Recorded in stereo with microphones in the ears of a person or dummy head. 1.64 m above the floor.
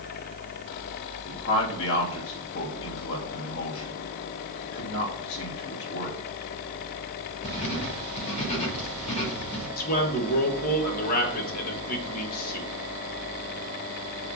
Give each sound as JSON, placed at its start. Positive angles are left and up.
{"t": 1.3, "sound": "a man speaking", "side_deg": 75, "distance_m": 3.0}
{"t": 7.4, "sound": "writing", "side_deg": 40, "distance_m": 4.5}
{"t": 9.8, "sound": "a man speaking", "side_deg": 50, "distance_m": 2.5}